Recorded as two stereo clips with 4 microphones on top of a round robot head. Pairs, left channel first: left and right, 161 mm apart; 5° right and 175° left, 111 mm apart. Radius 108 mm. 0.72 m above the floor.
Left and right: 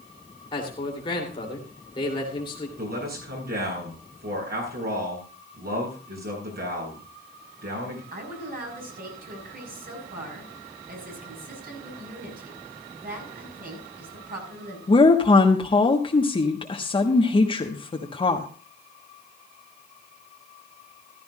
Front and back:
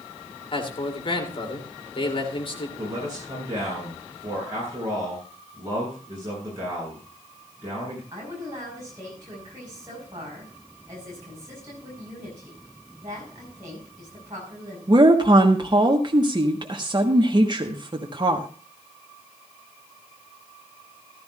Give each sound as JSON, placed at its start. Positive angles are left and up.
{"t": 0.5, "sound": "a man speaking", "azimuth_deg": 25, "distance_m": 3.0}
{"t": 2.8, "sound": "a man speaking", "azimuth_deg": -115, "distance_m": 9.5}
{"t": 8.1, "sound": "a woman speaking", "azimuth_deg": -120, "distance_m": 6.0}
{"t": 14.9, "sound": "a woman speaking", "azimuth_deg": 140, "distance_m": 1.4}